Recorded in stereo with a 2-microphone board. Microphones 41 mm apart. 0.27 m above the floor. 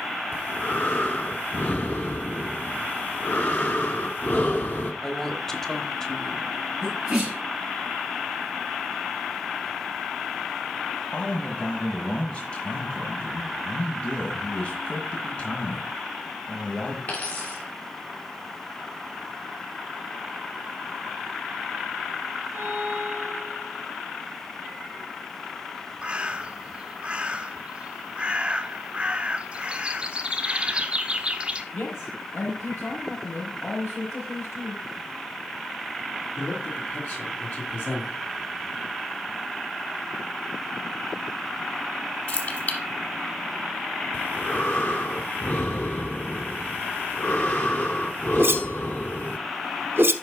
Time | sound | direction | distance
0.3 | breathing | 50° left (ahead or behind) | 1.0 m
5.0 | a woman speaking | 10° left (ahead or behind) | 1.0 m
6.8 | a sneeze | 20° right (ahead or behind) | 5 m
11.1 | a man speaking | 30° left (ahead or behind) | 1.5 m
17.1 | a dropped coin | 70° left (ahead or behind) | 2.5 m
22.5 | a violin | 40° right (ahead or behind) | 4 m
26.0 | a bird | 25° right (ahead or behind) | 0.8 m
31.7 | a woman speaking | 70° left (ahead or behind) | 4.5 m
36.4 | a man speaking | 55° left (ahead or behind) | 2 m
42.3 | keys jangling | 50° left (ahead or behind) | 1.9 m
44.1 | breathing | 50° left (ahead or behind) | 1.2 m
48.4 | a whoosh | 70° right (ahead or behind) | 0.6 m